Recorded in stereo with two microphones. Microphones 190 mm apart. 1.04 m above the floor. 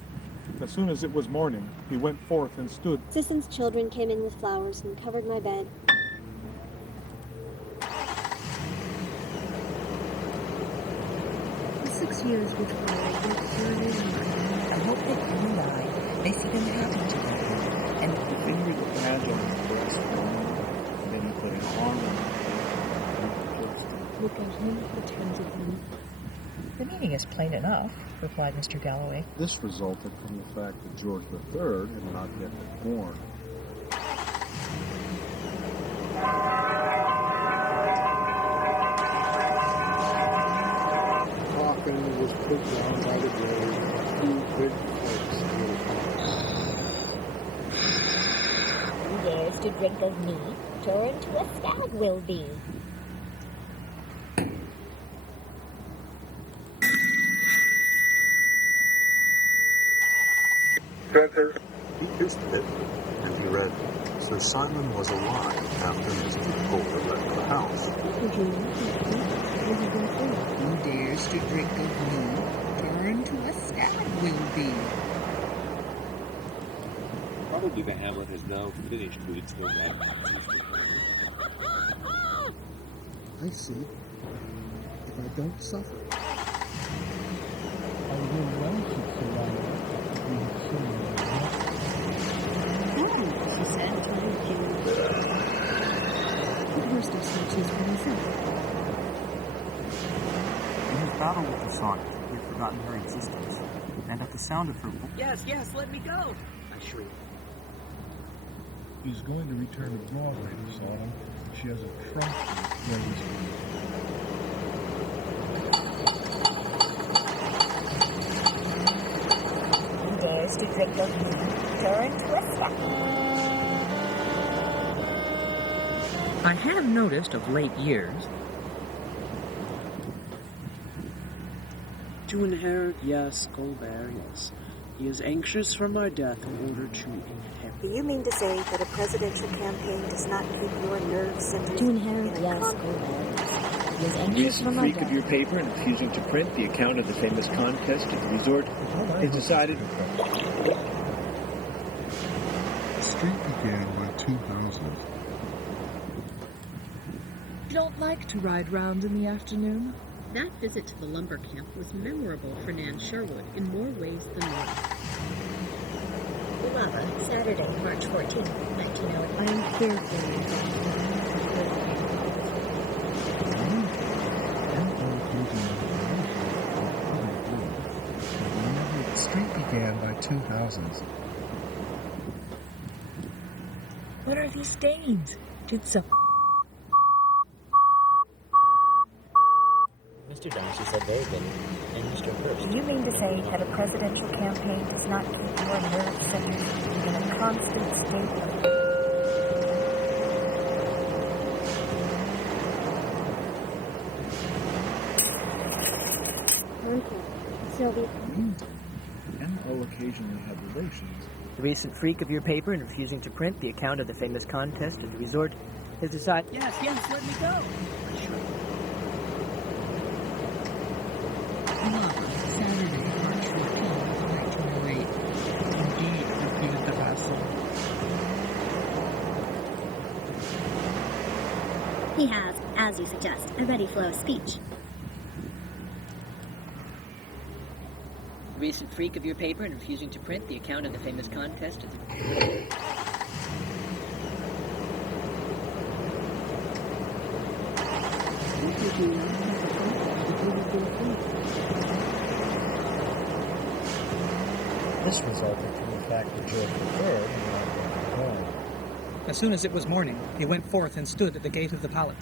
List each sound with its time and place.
0.6 s a man speaking: 25° left (ahead or behind)
3.1 s a woman speaking: 30° right (ahead or behind)
5.9 s a piano: 40° left (ahead or behind)
11.8 s a woman speaking: 55° left (ahead or behind)
14.7 s a woman speaking: 55° left (ahead or behind)
18.3 s a man speaking: 45° left (ahead or behind)
24.2 s a woman speaking: 80° right
26.8 s a woman speaking: 50° right (ahead or behind)
29.4 s a man speaking: 25° left (ahead or behind)
36.2 s a bell: 10° right (ahead or behind)
41.4 s a man speaking: 45° left (ahead or behind)
46.2 s snoring: 85° left
49.0 s a woman speaking: 30° left (ahead or behind)
54.4 s a thud: 55° right (ahead or behind)
56.8 s an alarm: 70° right (ahead or behind)
62.0 s a man speaking: 20° left (ahead or behind)
68.0 s a woman speaking: 35° left (ahead or behind)
70.6 s a woman speaking: 60° left (ahead or behind)
77.5 s a man speaking: 40° right (ahead or behind)
79.6 s laughter: 30° left (ahead or behind)
83.4 s a man speaking: 20° left (ahead or behind)
88.1 s a man speaking: 30° left (ahead or behind)
93.0 s a woman speaking: 45° right (ahead or behind)
94.8 s a shout: 65° left (ahead or behind)
96.8 s a woman speaking: 65° left (ahead or behind)
100.9 s a man speaking: 15° right (ahead or behind)
105.2 s a man speaking: 85° left
109.0 s a man speaking: 85° left
115.5 s a rattle: 30° right (ahead or behind)
120.0 s a woman speaking: 15° right (ahead or behind)
122.8 s a violin: 25° right (ahead or behind)
126.4 s a man speaking: 80° left
132.3 s a woman speaking: 75° left (ahead or behind)
137.8 s a woman speaking: 15° left (ahead or behind)
141.8 s a woman speaking: 30° left (ahead or behind)
144.3 s a man speaking: 50° left (ahead or behind)
148.8 s a man speaking: 70° right (ahead or behind)
150.2 s a splash: 35° left (ahead or behind)
153.0 s a man speaking: 90° right
157.7 s a woman speaking: 65° right (ahead or behind)
160.3 s a woman speaking: 85° right
166.6 s a woman speaking: 80° left
169.4 s a woman speaking: 45° left (ahead or behind)
173.5 s a man speaking: 70° right (ahead or behind)
179.2 s a man speaking: 55° right (ahead or behind)
184.3 s a woman speaking: 80° right
186.1 s a siren: 30° right (ahead or behind); by 190.0 s 10° left (ahead or behind)
190.3 s a man speaking: 40° right (ahead or behind)
192.6 s a woman speaking: 10° right (ahead or behind)
198.6 s a clink: 25° right (ahead or behind)
205.2 s cutlery clinking: 10° left (ahead or behind)
206.8 s a woman speaking: 50° left (ahead or behind)
208.2 s a man speaking: 55° left (ahead or behind)
211.6 s a man speaking: 15° left (ahead or behind)
216.5 s a man speaking: 70° right (ahead or behind)
221.8 s a woman speaking: 70° left (ahead or behind)
225.8 s a woman speaking: 80° right
232.2 s a woman speaking: 80° left
238.6 s a man speaking: 65° right (ahead or behind)
242.1 s a drawer: 50° left (ahead or behind)
248.6 s a woman speaking: 80° right
255.0 s a man speaking: 50° left (ahead or behind)
259.3 s a man speaking: 60° left (ahead or behind)